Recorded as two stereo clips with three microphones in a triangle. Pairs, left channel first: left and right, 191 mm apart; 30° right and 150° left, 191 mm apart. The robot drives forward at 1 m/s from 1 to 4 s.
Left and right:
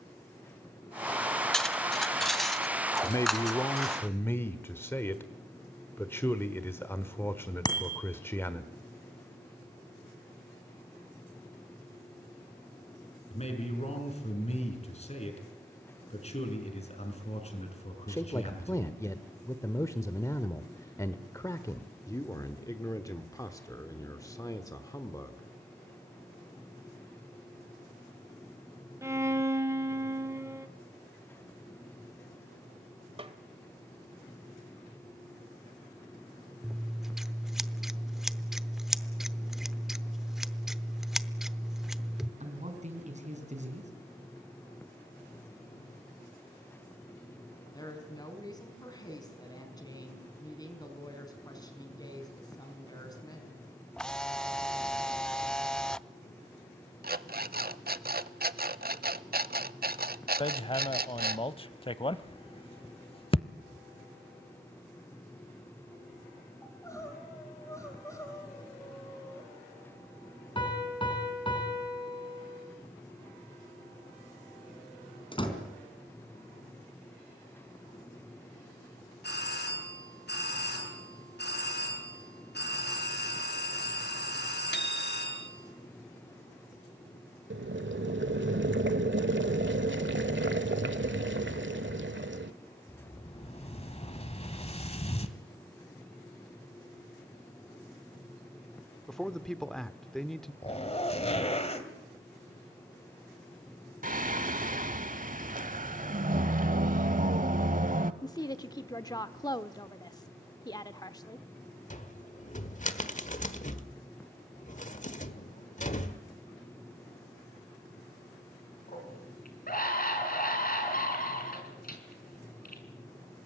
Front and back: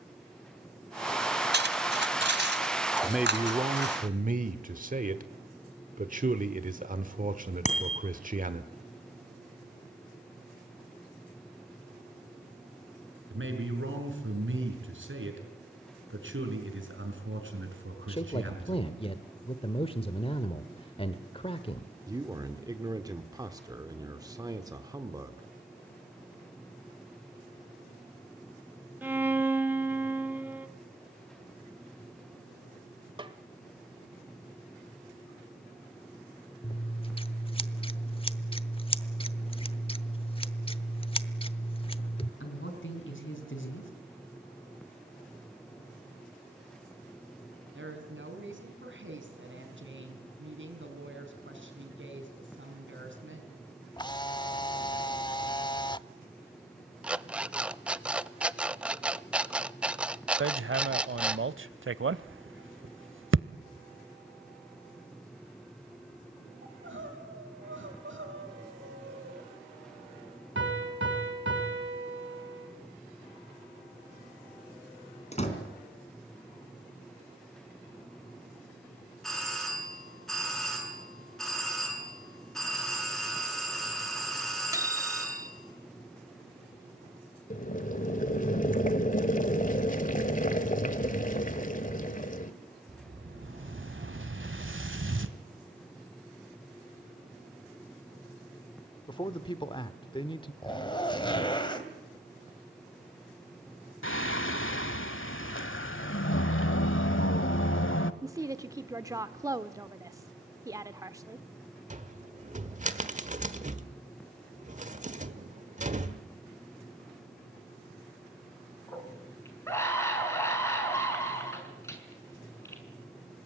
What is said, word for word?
It may be wrong for me to say it, but surely it is unfortunate for Christiane. It may be wrong for me to say it, but surely it is unfortunate for Christiane. Shaped like a plant, yet with the motions of an animal, and cracking. You are an ignorant impostor, and your science a humbug. Sledgehammer on mulch. Take one. Before the people act, they need to... You see that you keep your jaw closed over this, he added harshly.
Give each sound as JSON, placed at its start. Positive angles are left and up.
{"t": 1.5, "sound": "cutlery clinking", "azimuth_deg": 175, "distance_m": 0.9}
{"t": 3.0, "sound": "a man speaking", "azimuth_deg": 45, "distance_m": 0.9}
{"t": 7.7, "sound": "a bicycle bell", "azimuth_deg": 20, "distance_m": 2.5}
{"t": 13.3, "sound": "a man speaking", "azimuth_deg": 145, "distance_m": 5.0}
{"t": 18.1, "sound": "a man speaking", "azimuth_deg": 20, "distance_m": 1.1}
{"t": 22.1, "sound": "a man speaking", "azimuth_deg": 125, "distance_m": 1.3}
{"t": 29.0, "sound": "a violin", "azimuth_deg": -140, "distance_m": 1.2}
{"t": 33.2, "sound": "a snare drum", "azimuth_deg": -145, "distance_m": 1.5}
{"t": 36.6, "sound": "scissors", "azimuth_deg": -5, "distance_m": 0.8}
{"t": 42.4, "sound": "a man speaking", "azimuth_deg": -35, "distance_m": 5.0}
{"t": 47.7, "sound": "a woman speaking", "azimuth_deg": 160, "distance_m": 5.5}
{"t": 54.0, "sound": "a camera shutter", "azimuth_deg": 5, "distance_m": 0.5}
{"t": 57.0, "sound": "an alarm clock", "azimuth_deg": -125, "distance_m": 0.7}
{"t": 60.4, "sound": "hammering", "azimuth_deg": 150, "distance_m": 0.6}
{"t": 66.6, "sound": "crying", "azimuth_deg": 165, "distance_m": 5.5}
{"t": 70.5, "sound": "a piano", "azimuth_deg": 155, "distance_m": 4.0}
{"t": 75.3, "sound": "a door slam", "azimuth_deg": 25, "distance_m": 4.0}
{"t": 79.2, "sound": "a doorbell", "azimuth_deg": 60, "distance_m": 7.0}
{"t": 84.7, "sound": "a microwave", "azimuth_deg": 80, "distance_m": 1.4}
{"t": 87.5, "sound": "boiling", "azimuth_deg": -75, "distance_m": 1.2}
{"t": 92.9, "sound": "an explosion", "azimuth_deg": 145, "distance_m": 1.6}
{"t": 99.1, "sound": "a man speaking", "azimuth_deg": 5, "distance_m": 0.9}
{"t": 100.6, "sound": "a zipper", "azimuth_deg": 35, "distance_m": 2.0}
{"t": 104.0, "sound": "singing", "azimuth_deg": -40, "distance_m": 0.8}
{"t": 108.2, "sound": "a woman speaking", "azimuth_deg": 115, "distance_m": 0.9}
{"t": 111.9, "sound": "a cupboard door", "azimuth_deg": 120, "distance_m": 1.4}
{"t": 118.9, "sound": "a scream", "azimuth_deg": 45, "distance_m": 6.0}